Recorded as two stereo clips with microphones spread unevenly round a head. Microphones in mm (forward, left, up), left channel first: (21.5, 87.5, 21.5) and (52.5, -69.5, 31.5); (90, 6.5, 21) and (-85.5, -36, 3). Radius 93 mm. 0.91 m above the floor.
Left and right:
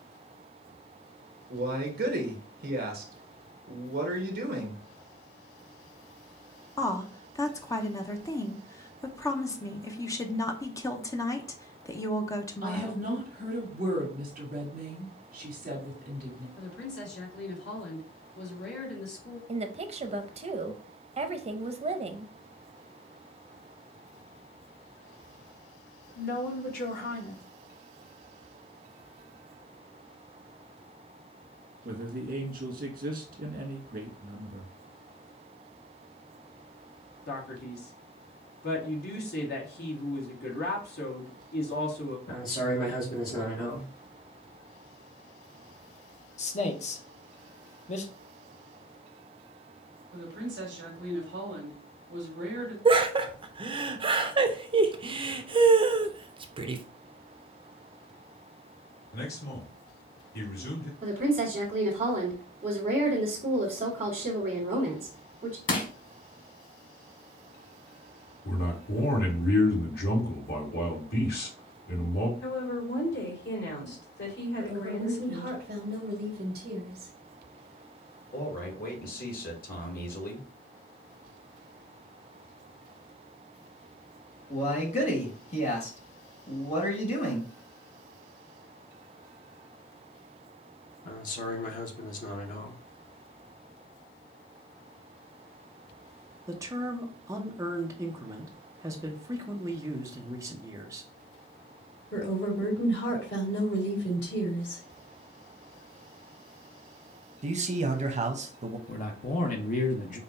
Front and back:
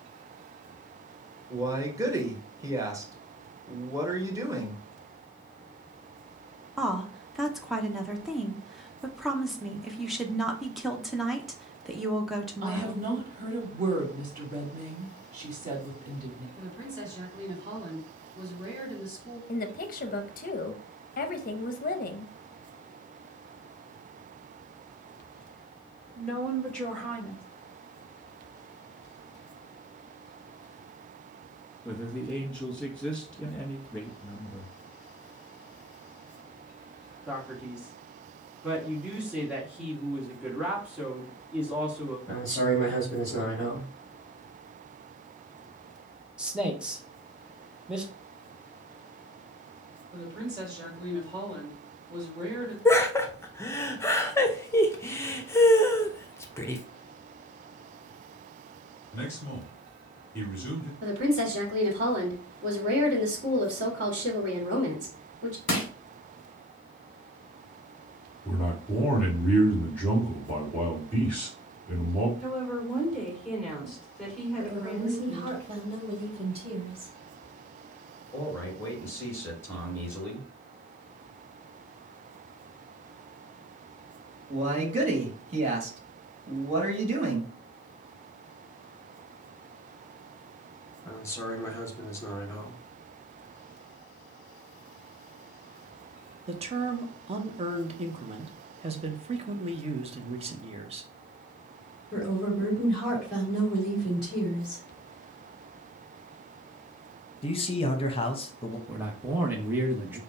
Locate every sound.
1.5 s a man speaking: 100° right, 1.0 m
6.8 s a woman speaking: 120° left, 0.6 m
12.6 s a woman speaking: 125° right, 1.8 m
16.6 s a woman speaking: 125° left, 1.8 m
19.5 s a woman speaking: 30° right, 0.6 m
26.1 s a woman speaking: 100° left, 1.4 m
31.8 s a man speaking: 75° right, 1.4 m
37.3 s a man speaking: 110° left, 1.4 m
42.3 s a man speaking: 85° left, 1.8 m
46.4 s a man speaking: 115° left, 0.7 m
50.1 s a woman speaking: 95° right, 1.5 m
52.9 s laughter: 60° right, 0.6 m
59.1 s a man speaking: 95° left, 1.8 m
61.0 s a woman speaking: 140° right, 1.6 m
65.7 s crushing: 60° left, 1.4 m
68.5 s a man speaking: 95° left, 1.8 m
72.4 s a woman speaking: 100° left, 2.5 m
74.5 s a woman speaking: 110° right, 1.7 m
78.3 s a man speaking: 95° left, 1.6 m
84.5 s a man speaking: 145° left, 1.5 m
91.0 s a man speaking: 90° left, 0.9 m
96.5 s a man speaking: 145° right, 0.7 m
102.1 s a woman speaking: 105° left, 2.5 m
107.4 s a man speaking: 45° right, 0.7 m
108.9 s a man speaking: 120° left, 0.8 m